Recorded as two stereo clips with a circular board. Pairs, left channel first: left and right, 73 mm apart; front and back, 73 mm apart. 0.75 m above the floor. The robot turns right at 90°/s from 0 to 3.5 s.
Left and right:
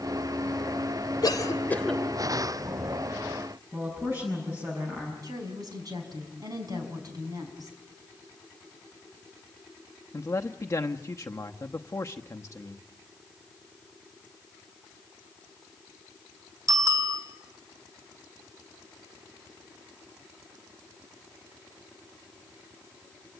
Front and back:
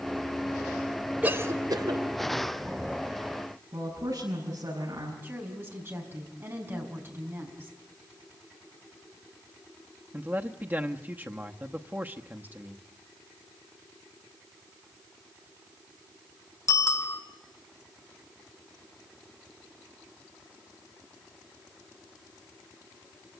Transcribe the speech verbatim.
While a portion of the southern armature was dejected and in doubt what to do next. And let it be done in the future, Martha, before she comes to me.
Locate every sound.
1.2 s a cough: 110° left, 3 m; by 2.0 s straight behind, 3 m
3.7 s a woman speaking: 150° right, 7.5 m
5.2 s a woman speaking: 125° right, 5 m
10.1 s a man speaking: 125° left, 1.0 m
16.7 s a bicycle bell: 45° right, 2.5 m